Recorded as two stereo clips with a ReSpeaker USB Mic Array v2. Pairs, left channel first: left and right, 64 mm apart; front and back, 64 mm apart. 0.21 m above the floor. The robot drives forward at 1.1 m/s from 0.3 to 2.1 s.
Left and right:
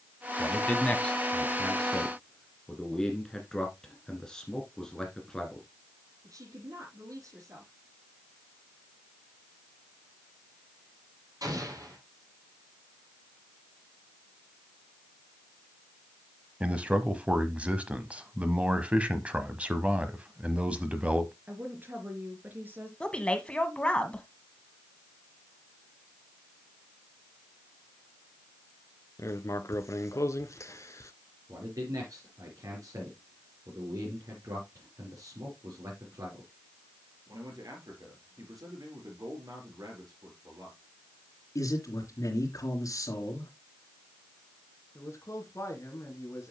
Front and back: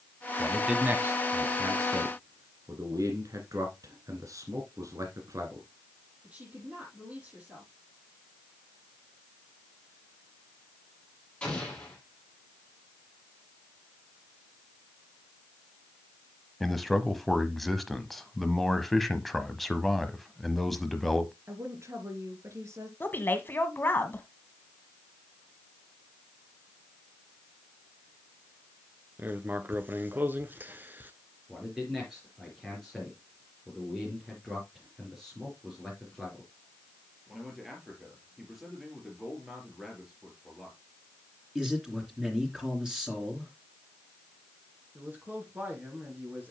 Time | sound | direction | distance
0.4 | a man speaking | 85° left | 1.0 m
6.2 | a woman speaking | 105° right | 6.5 m
11.4 | an explosion | 75° right | 3.5 m
16.6 | a man speaking | 85° right | 1.0 m
21.5 | a woman speaking | 145° right | 3 m
23.0 | a woman speaking | 30° left | 1.5 m
29.2 | writing | 125° left | 0.7 m
31.5 | a man speaking | 95° right | 4 m
37.3 | a man speaking | 90° right | 4.5 m
41.5 | a man speaking | 105° left | 3.5 m
45.0 | a man speaking | 120° left | 3 m